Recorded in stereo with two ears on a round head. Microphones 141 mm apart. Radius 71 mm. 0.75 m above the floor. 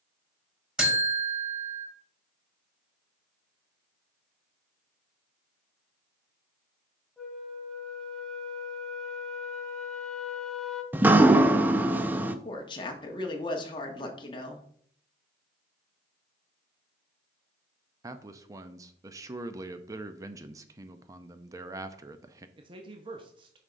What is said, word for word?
Poor chap, it really was hard luck, you know. Hapless ones, assuredly a bitter vengeance came upon them thereafter at the hand. It's eighty versts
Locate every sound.
0.8 s a buzzer: 5° right (ahead or behind), 5 m
7.2 s a flute: centre (ahead or behind), 1.2 m
10.9 s dripping: 10° right (ahead or behind), 0.5 m
12.4 s a woman speaking: 30° left (ahead or behind), 1.3 m
18.0 s a man speaking: 20° right (ahead or behind), 0.5 m
22.6 s a man speaking: 35° right (ahead or behind), 0.8 m